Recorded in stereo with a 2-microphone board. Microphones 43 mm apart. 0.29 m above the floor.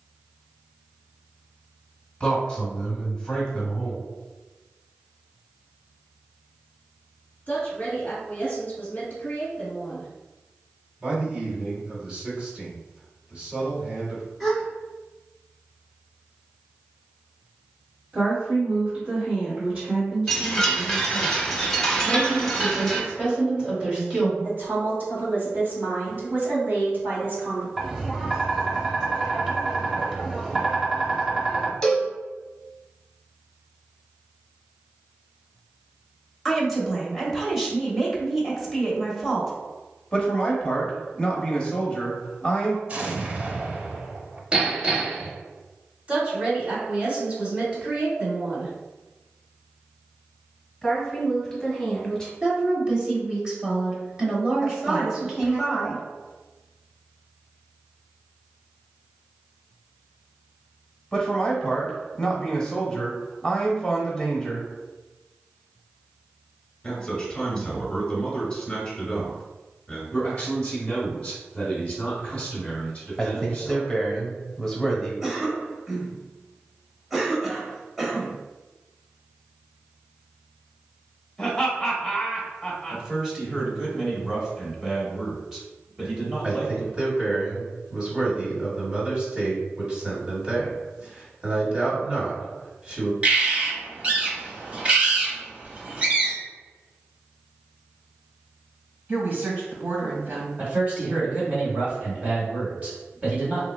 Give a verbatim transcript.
dox on them and frank them whole. Such ready acquiescence was meant to create them one. By the evening of the sixteenth, the subtle hand of Garth removed the hand which had been shielding his head. My niece presented specimens of their skill. The tumult of Elizabeth's mind was allayed by this conversation. I am to blame, and punish me, make me expiate my fault. But for my part, not being a soldier, I... Such ready acquiescence was meant to create them one. Garth removed the hand which... Several busy weeks followed, and a large a box came by. But for my part, not being a soldier, I am fond of danger. At such times, however, the mother snatched it up, and... Your Excellency knows that it is not customary to defend himself. I think their bearing was worthy. At first he heard a good many rough and bad words, but he did not I like them. I think their bearing was worthy of the mother state which sent them there, and I doubt not she will... Here we searched the border and found... At first he heard a good many rough and bad words, but he did not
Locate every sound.
2.2 s a man speaking: 20° left (ahead or behind), 1.7 m
7.5 s a woman speaking: 30° left (ahead or behind), 1.3 m
11.0 s a man speaking: 20° right (ahead or behind), 1.1 m
14.4 s a gasp: centre (ahead or behind), 0.9 m
18.1 s a woman speaking: 25° right (ahead or behind), 1.5 m
20.3 s a chime: 15° left (ahead or behind), 1.0 m
22.0 s a woman speaking: 20° right (ahead or behind), 1.6 m
24.4 s a woman speaking: 45° right (ahead or behind), 1.9 m
27.8 s tapping: 10° right (ahead or behind), 0.7 m
31.8 s a cowbell: 15° left (ahead or behind), 0.9 m
36.5 s a woman speaking: centre (ahead or behind), 0.9 m
40.1 s a man speaking: 25° left (ahead or behind), 1.0 m
42.9 s an explosion: 35° right (ahead or behind), 0.6 m
44.5 s hammering: 25° right (ahead or behind), 1.2 m
46.1 s a woman speaking: 30° right (ahead or behind), 1.6 m
50.8 s a woman speaking: 15° left (ahead or behind), 1.3 m
52.4 s a woman speaking: 20° right (ahead or behind), 1.0 m
54.6 s a woman speaking: 5° right (ahead or behind), 1.0 m
61.1 s a man speaking: 15° left (ahead or behind), 1.0 m
66.8 s a man speaking: 25° left (ahead or behind), 1.3 m
70.1 s a man speaking: 15° left (ahead or behind), 1.3 m
73.2 s a man speaking: 10° left (ahead or behind), 0.9 m
75.2 s a cough: 5° right (ahead or behind), 1.0 m
81.4 s laughter: 10° left (ahead or behind), 1.4 m
82.9 s a man speaking: 10° right (ahead or behind), 1.1 m
86.4 s a man speaking: 20° right (ahead or behind), 1.6 m
93.2 s a bird: 30° right (ahead or behind), 0.8 m
99.1 s a woman speaking: 50° right (ahead or behind), 1.5 m
100.6 s a man speaking: 35° right (ahead or behind), 1.7 m